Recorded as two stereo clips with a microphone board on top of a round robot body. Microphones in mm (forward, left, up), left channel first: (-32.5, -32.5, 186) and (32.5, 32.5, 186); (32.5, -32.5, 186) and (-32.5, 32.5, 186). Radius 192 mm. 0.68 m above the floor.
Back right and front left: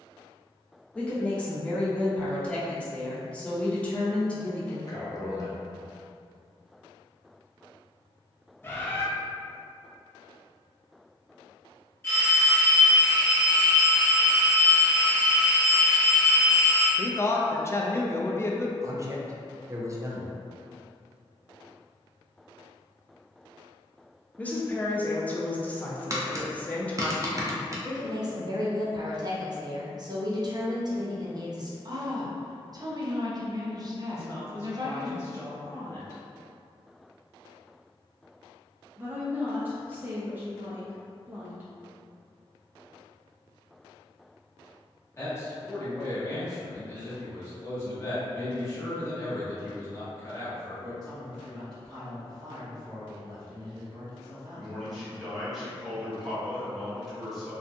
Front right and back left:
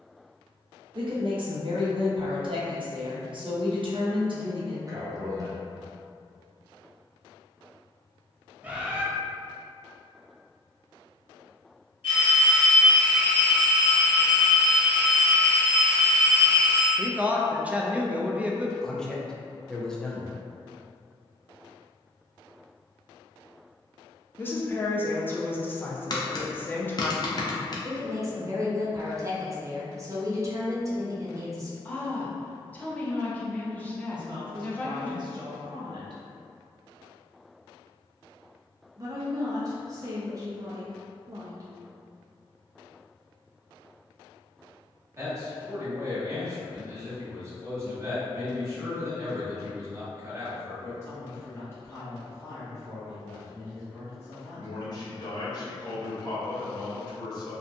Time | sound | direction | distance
0.9 | a woman speaking | 150° left | 0.8 m
4.9 | a man speaking | straight behind | 0.9 m
8.6 | a bird | 170° right | 0.8 m
12.0 | a phone ringing | 70° right | 1.2 m
17.0 | a man speaking | 165° right | 0.5 m
18.8 | a man speaking | 35° left | 0.7 m
24.4 | a woman speaking | 80° right | 0.7 m
26.1 | tapping | 5° right | 0.6 m
27.8 | a woman speaking | 85° left | 0.9 m
31.9 | a woman speaking | 25° left | 0.8 m
34.1 | a woman speaking | 165° left | 1.1 m
39.0 | a woman speaking | 105° left | 0.6 m
45.2 | a man speaking | 175° left | 1.5 m
51.0 | a man speaking | 10° left | 1.7 m
54.6 | a man speaking | 45° right | 1.5 m